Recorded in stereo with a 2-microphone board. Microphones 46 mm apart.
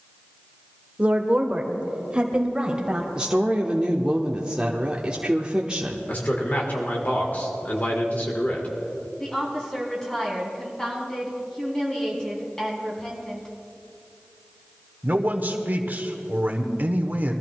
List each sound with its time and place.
1.0 s a woman speaking: 30° right (ahead or behind), 1.1 m; by 3.0 s 20° right (ahead or behind), 2.0 m
3.1 s a woman speaking: 25° right (ahead or behind), 0.9 m
6.1 s a man speaking: 40° left (ahead or behind), 1.6 m
9.2 s a woman speaking: 15° left (ahead or behind), 3.5 m
15.0 s a man speaking: 45° right (ahead or behind), 1.3 m